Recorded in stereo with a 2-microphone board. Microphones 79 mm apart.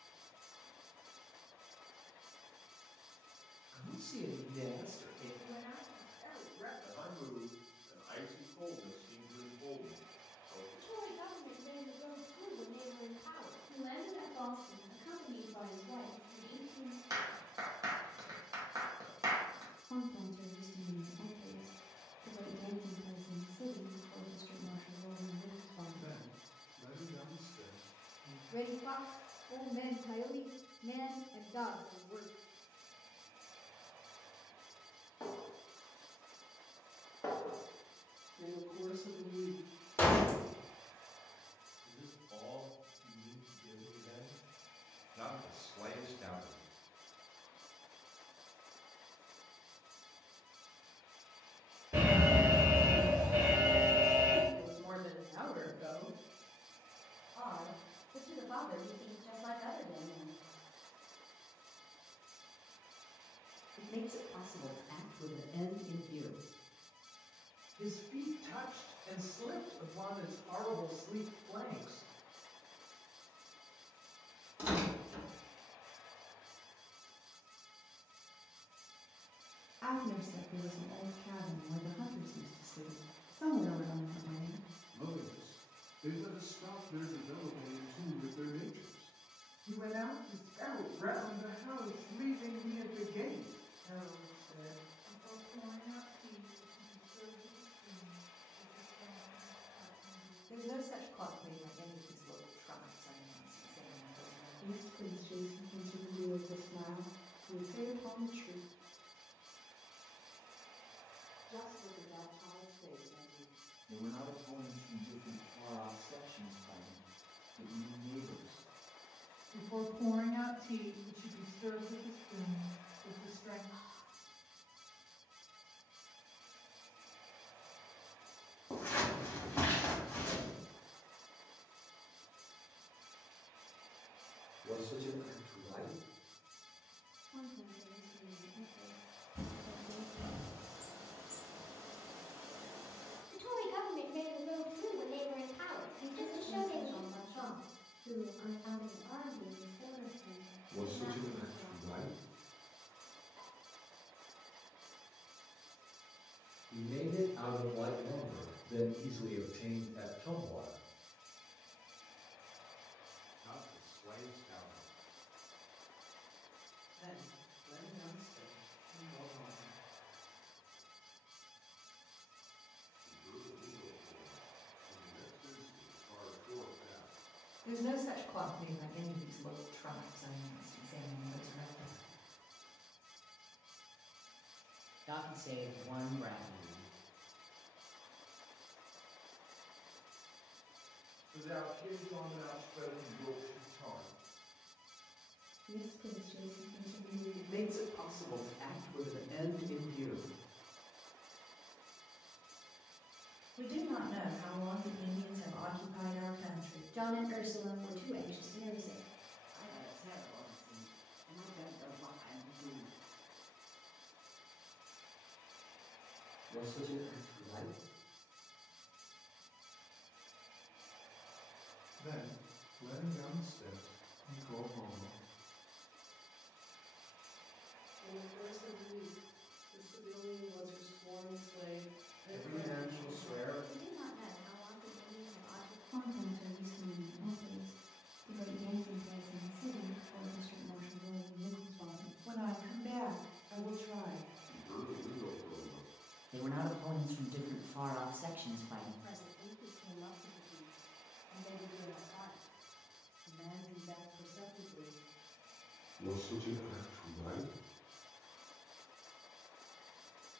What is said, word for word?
I don't see an easy answer. If you had to carry If I records, moved, then icy coldness seemed to enfold me. the Okay. Tory government ran the road through when they were in power. He landed at Boston, accompanied by his wife, the eighteenth Confronts are listed in the entries. The great dancing place in the city, where District Marshal Roland Lee's body. Men running down the stairs. Reddy Fox, Old Man Coyote, man and dog at work. In the course of the week. Is this all you need to give me then? Not the slightest doubt of it. It was more than an hour ago. Odd, but to the father he seems just like other young men. It makes it possible to act with an end in view. His feet touched and slipped upon its horrible sleek flanks. Abner said there was an old cabin where the hunters used to sleep, somewhere around that way. Oh yes, they let us stop there developing in tune with their natures. He went out to scout round the house, leaving me at the gate. Harold said, "I felt torn in our peace as he disturbed the stream with the sound." There's no such clock made by any of these local tribes, I announced, examining Gosnell. Yes, please, Jason came to the wheel with a smile. He was hit upon the truth. Just look at that child's face, Andy. They were not opponents from different far-off sections fighting, but new neighbors. Before pouring out tea, it should be stirred with a spoon, with the strength. Was such an act right? One point I used to use the The Tory government ran the road through when they were in power, just to show they Jean Valjean, who, on account of his army, was still innocent. Was such an act right? He made it out of light lumber, then easily obtained at Tumwater. Not the slightest doubt of it. Then, letting down the stairs, he walked on. He drew the window for and the next instant the car tore past. There's no such clock made by any of these local tribes, I announced, examining those rectum. Doc saved one raccoon. Without kids on an outspoken Yorkshire charm. Yes, please, Jason continued. It makes it possible to act with an end in view. We do not know how long the Indians have occupied our country. John and Ursula were too anxious to notice it. I had a terrible accident, and I don't know what I'm to do. Was such an act right? Then, letting down the steps, he called Homo. In the course of the week, the civilian was her sworn enslaved. Every man shall swear. We do not know how long the Indians have occupied. Confronts are used to meeting entries. The great dancing place in the city, where District Marshal Roland Nichols' body. When I come back, I will try. He heard the window thrown up. They were not opponents from different far-off sections fighting. Presently, he came up with the beast, and they began a fight. The man drew back perceptibly. Was such an act right?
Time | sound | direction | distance
3.7 | a man speaking | 25° left (ahead or behind) | 0.7 m
5.4 | a woman speaking | 50° left (ahead or behind) | 1.6 m
6.8 | a man speaking | 50° left (ahead or behind) | 1.5 m
10.7 | a woman speaking | 55° left (ahead or behind) | 0.7 m
13.7 | a woman speaking | 50° left (ahead or behind) | 1.2 m
17.1 | a clap | 50° right (ahead or behind) | 0.9 m
19.9 | a woman speaking | 50° left (ahead or behind) | 0.6 m
26.0 | a man speaking | 55° left (ahead or behind) | 1.2 m
28.5 | a woman speaking | 45° left (ahead or behind) | 0.5 m
35.2 | a clink | 45° left (ahead or behind) | 0.7 m
38.4 | a woman speaking | 45° right (ahead or behind) | 1.1 m
40.0 | a door slam | 30° left (ahead or behind) | 1.0 m
41.9 | a man speaking | 30° right (ahead or behind) | 1.0 m
45.1 | a man speaking | centre (ahead or behind) | 0.9 m
51.9 | an alarm | 45° right (ahead or behind) | 1.5 m
54.5 | a woman speaking | 55° right (ahead or behind) | 0.7 m
57.4 | a woman speaking | 10° left (ahead or behind) | 0.8 m
63.8 | a man speaking | 25° left (ahead or behind) | 0.7 m
67.8 | a woman speaking | 60° right (ahead or behind) | 1.5 m
74.6 | tearing paper | 25° right (ahead or behind) | 1.4 m
79.8 | a woman speaking | centre (ahead or behind) | 0.5 m
84.9 | a man speaking | 60° right (ahead or behind) | 1.7 m
89.7 | a woman speaking | 25° right (ahead or behind) | 1.5 m
95.0 | a woman speaking | 65° left (ahead or behind) | 1.9 m
100.5 | a woman speaking | 40° left (ahead or behind) | 1.1 m
104.6 | a woman speaking | 25° right (ahead or behind) | 1.0 m
111.5 | a woman speaking | 70° left (ahead or behind) | 1.2 m
113.9 | a man speaking | 60° right (ahead or behind) | 1.7 m
119.5 | a woman speaking | 65° left (ahead or behind) | 1.9 m
123.7 | whispering | 40° left (ahead or behind) | 1.5 m
128.7 | scissors | 35° left (ahead or behind) | 1.1 m
134.6 | a man speaking | 25° right (ahead or behind) | 0.7 m
137.3 | a woman speaking | 50° right (ahead or behind) | 1.6 m
139.3 | a bird | 45° right (ahead or behind) | 1.7 m
143.3 | a woman speaking | 15° left (ahead or behind) | 0.8 m
146.0 | a woman speaking | 55° left (ahead or behind) | 1.9 m
150.7 | a man speaking | 20° right (ahead or behind) | 0.7 m
153.4 | a pop | 65° right (ahead or behind) | 1.7 m
156.7 | a man speaking | 15° left (ahead or behind) | 0.6 m
163.4 | a man speaking | 45° left (ahead or behind) | 1.8 m
167.0 | a man speaking | 30° left (ahead or behind) | 0.9 m
173.1 | a man speaking | 50° left (ahead or behind) | 1.7 m
177.7 | a woman speaking | 60° left (ahead or behind) | 1.1 m
181.8 | an explosion | 65° left (ahead or behind) | 0.7 m
185.1 | a man speaking | 50° right (ahead or behind) | 0.7 m
191.3 | a man speaking | 55° right (ahead or behind) | 1.7 m
195.7 | a woman speaking | 45° right (ahead or behind) | 0.6 m
197.3 | a man speaking | 35° left (ahead or behind) | 1.0 m
203.6 | a woman speaking | 25° right (ahead or behind) | 1.3 m
206.9 | a woman speaking | 25° right (ahead or behind) | 1.0 m
209.5 | a man speaking | 45° right (ahead or behind) | 2.0 m
216.5 | a man speaking | 55° left (ahead or behind) | 1.2 m
222.0 | a man speaking | 35° left (ahead or behind) | 0.7 m
228.0 | a woman speaking | 50° right (ahead or behind) | 1.0 m
232.3 | a man speaking | 65° left (ahead or behind) | 2.0 m
233.7 | a woman speaking | 5° left (ahead or behind) | 0.8 m
235.9 | a woman speaking | 30° right (ahead or behind) | 1.6 m
242.2 | a woman speaking | 25° right (ahead or behind) | 0.7 m
244.5 | a man speaking | 45° left (ahead or behind) | 1.6 m
246.3 | a man speaking | 25° right (ahead or behind) | 0.6 m
249.0 | a woman speaking | 50° left (ahead or behind) | 0.6 m
253.3 | a woman speaking | 5° left (ahead or behind) | 0.8 m
256.0 | a man speaking | 30° left (ahead or behind) | 0.7 m